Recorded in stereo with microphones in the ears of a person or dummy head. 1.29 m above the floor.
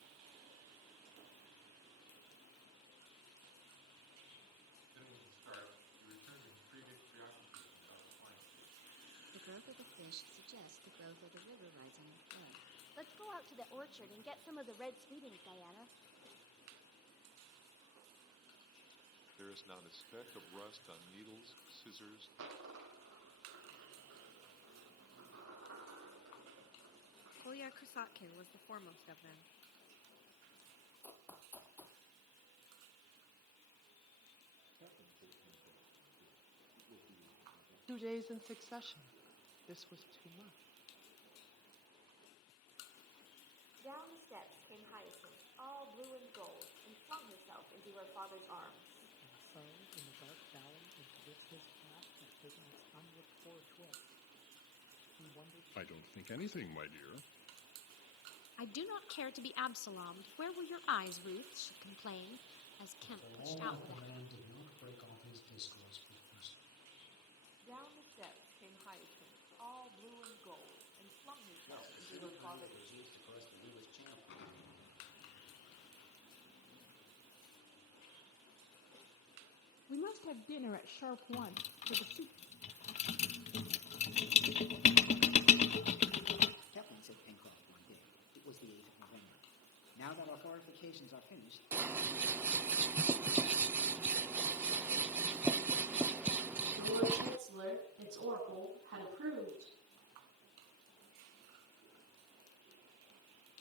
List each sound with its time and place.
4.9 s a man speaking: 75° right (ahead or behind), 9.5 m
9.3 s a woman speaking: 75° right (ahead or behind), 1.3 m
13.0 s a woman speaking: 5° left (ahead or behind), 1.3 m
19.4 s a man speaking: 5° right (ahead or behind), 1.9 m
22.4 s a dropped coin: 70° right (ahead or behind), 8 m
27.4 s a woman speaking: 45° left (ahead or behind), 0.7 m
31.0 s running footsteps: 5° left (ahead or behind), 3 m
34.8 s a man speaking: 35° right (ahead or behind), 3 m
37.9 s a woman speaking: 5° right (ahead or behind), 1.3 m
43.8 s a woman speaking: 10° right (ahead or behind), 5 m
49.2 s a man speaking: 15° left (ahead or behind), 1.9 m
55.8 s a man speaking: 50° left (ahead or behind), 0.7 m
58.6 s a woman speaking: 70° left (ahead or behind), 0.9 m
63.0 s a man speaking: 55° left (ahead or behind), 5.5 m
67.6 s a woman speaking: 5° right (ahead or behind), 3.5 m
71.7 s a man speaking: 80° left, 4 m
74.3 s an explosion: 65° left (ahead or behind), 4 m
79.9 s a woman speaking: 50° left (ahead or behind), 0.8 m
81.3 s a rattle: 35° left (ahead or behind), 1.4 m
86.7 s a man speaking: 65° left (ahead or behind), 2.5 m
91.7 s scissors: 10° right (ahead or behind), 0.6 m
96.8 s a woman speaking: 60° right (ahead or behind), 10 m